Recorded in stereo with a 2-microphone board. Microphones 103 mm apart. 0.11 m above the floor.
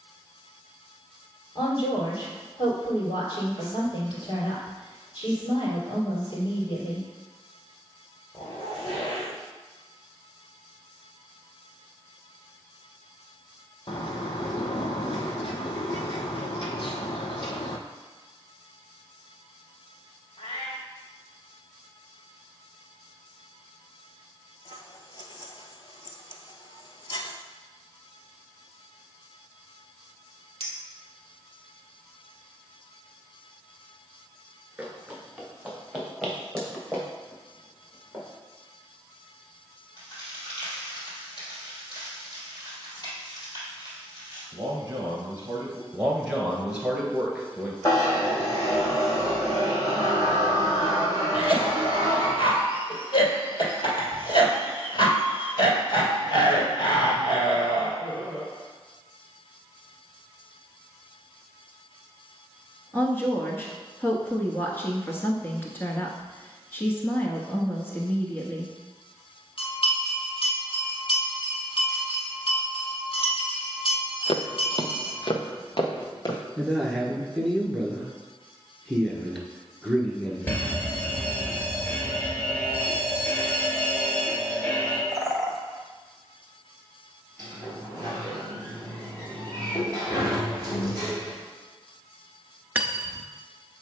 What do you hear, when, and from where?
1.6 s a woman speaking: 55° left (ahead or behind), 2.5 m
8.3 s a zipper: 65° left (ahead or behind), 2 m
13.9 s a bird: 60° left (ahead or behind), 0.8 m
20.4 s a cat meowing: 80° left, 2 m
24.6 s scissors: 55° left (ahead or behind), 0.6 m
30.6 s a clink: 25° left (ahead or behind), 1.6 m
34.8 s running footsteps: 10° right (ahead or behind), 2.5 m; by 38.2 s 20° left (ahead or behind), 4 m
40.0 s a crack: 40° left (ahead or behind), 3 m
44.5 s a man speaking: 20° right (ahead or behind), 1.3 m
45.9 s a man speaking: 10° right (ahead or behind), 1.6 m
47.9 s a zipper: 30° left (ahead or behind), 2.5 m
51.3 s a cough: 55° left (ahead or behind), 2.5 m
58.0 s laughter: 35° left (ahead or behind), 1.8 m
62.9 s a woman speaking: 20° left (ahead or behind), 1.1 m
69.6 s a bell: 60° left (ahead or behind), 2 m
74.3 s footsteps: 60° left (ahead or behind), 0.7 m; by 76.4 s 45° left (ahead or behind), 1.8 m
76.6 s a man speaking: 5° left (ahead or behind), 1.3 m
80.5 s an alarm: 20° left (ahead or behind), 1.8 m
85.1 s a bird: 5° left (ahead or behind), 1.1 m
87.4 s a sliding door: 25° left (ahead or behind), 2.5 m
92.8 s cutlery clinking: 20° right (ahead or behind), 0.8 m